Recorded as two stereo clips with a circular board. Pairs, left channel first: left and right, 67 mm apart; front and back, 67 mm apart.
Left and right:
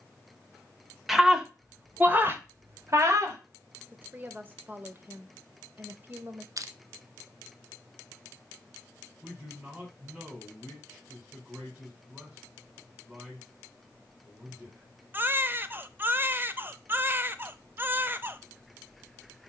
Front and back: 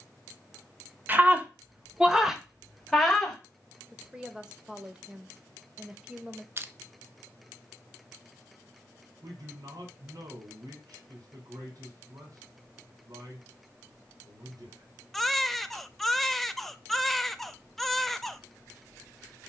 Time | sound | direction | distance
1.1 | a scream | 175° right | 0.9 m
3.9 | a woman speaking | 115° right | 1.0 m
6.6 | crushing | 125° right | 0.7 m
9.2 | a man speaking | 170° right | 2.5 m
15.1 | a baby crying | 80° right | 0.5 m